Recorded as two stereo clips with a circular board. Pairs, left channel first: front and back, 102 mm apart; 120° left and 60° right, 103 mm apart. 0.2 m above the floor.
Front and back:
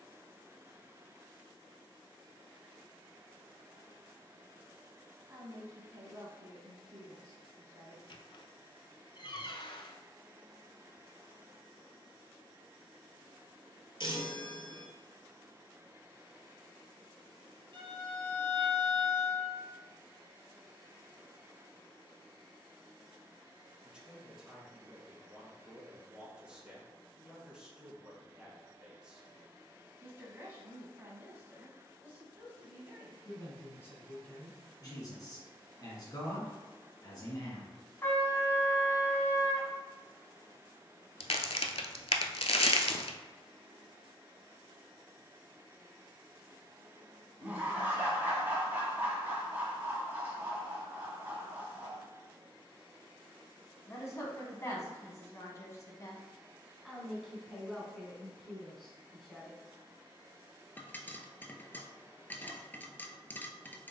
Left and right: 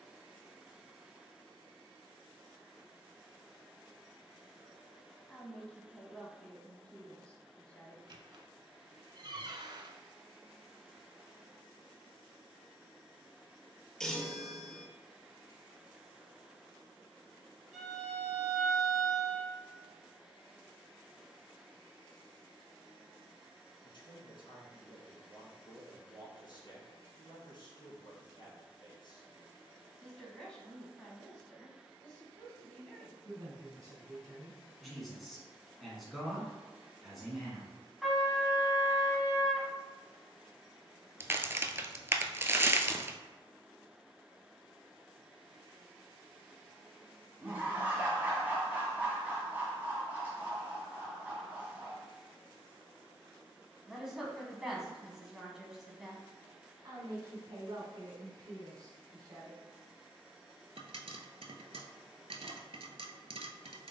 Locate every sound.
5.3 s a woman speaking: 170° right, 1.2 m
7.9 s a squeak: 25° right, 0.5 m
14.0 s a chime: 35° left, 0.8 m
17.7 s a violin: 145° right, 1.7 m
23.8 s a man speaking: 100° left, 1.9 m
30.0 s a woman speaking: 175° right, 1.1 m
33.2 s a man speaking: 50° right, 1.9 m
34.8 s a man speaking: 30° left, 2.0 m
38.0 s a trumpet: 35° left, 1.3 m
41.2 s a crack: 5° left, 0.5 m
47.4 s laughter: 120° right, 1.9 m
53.9 s a woman speaking: 20° left, 1.2 m
56.8 s a woman speaking: 90° right, 1.4 m
60.8 s a pop: 70° right, 0.5 m